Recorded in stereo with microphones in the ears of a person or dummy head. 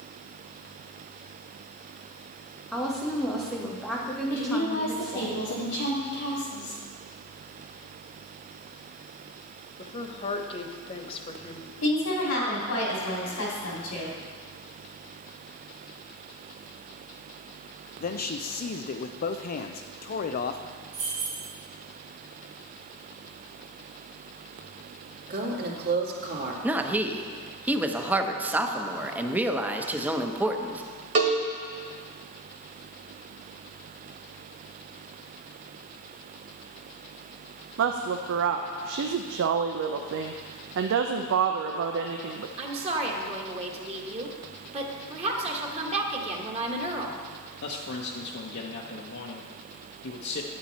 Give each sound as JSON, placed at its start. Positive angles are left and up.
{"t": 2.7, "sound": "a woman speaking", "side_deg": 0, "distance_m": 1.8}
{"t": 4.3, "sound": "a woman speaking", "side_deg": 55, "distance_m": 3.0}
{"t": 9.8, "sound": "a woman speaking", "side_deg": 35, "distance_m": 1.2}
{"t": 11.8, "sound": "a woman speaking", "side_deg": 80, "distance_m": 3.0}
{"t": 18.0, "sound": "a man speaking", "side_deg": 40, "distance_m": 0.5}
{"t": 20.9, "sound": "keys jangling", "side_deg": -45, "distance_m": 4.0}
{"t": 25.3, "sound": "a woman speaking", "side_deg": -50, "distance_m": 2.0}
{"t": 26.6, "sound": "a woman speaking", "side_deg": -10, "distance_m": 0.9}
{"t": 31.1, "sound": "a cowbell", "side_deg": -30, "distance_m": 1.3}
{"t": 37.8, "sound": "a woman speaking", "side_deg": -65, "distance_m": 0.6}
{"t": 42.6, "sound": "a woman speaking", "side_deg": -30, "distance_m": 1.7}
{"t": 47.6, "sound": "a man speaking", "side_deg": 65, "distance_m": 0.8}